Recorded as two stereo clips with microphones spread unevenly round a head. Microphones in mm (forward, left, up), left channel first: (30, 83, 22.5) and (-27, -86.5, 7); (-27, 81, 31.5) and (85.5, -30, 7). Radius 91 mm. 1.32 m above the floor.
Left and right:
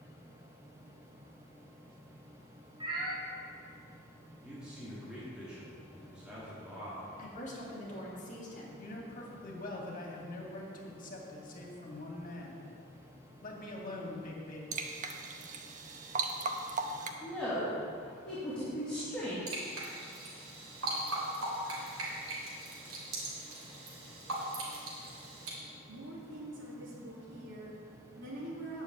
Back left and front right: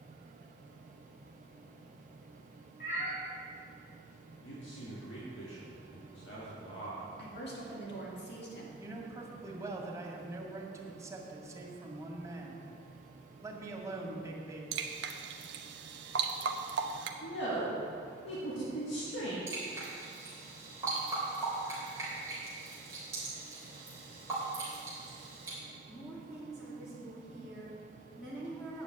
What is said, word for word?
He had seen a great vision and was out of awe. And burst open the door and seized him. You know perfectly well that I have no right to accept it save from one man. Let me alone, big baby. No, it was a constraint.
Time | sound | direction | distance
2.8 | a cat meowing | 175° right | 4.5 m
4.4 | a man speaking | 165° left | 2.5 m
7.2 | a woman speaking | 125° left | 3 m
8.8 | a man speaking | 25° left | 2.5 m
14.7 | dripping | 65° right | 0.8 m
17.2 | a woman speaking | 155° left | 2.5 m
19.5 | dripping | 120° right | 3.5 m
25.9 | a woman speaking | 130° right | 3.5 m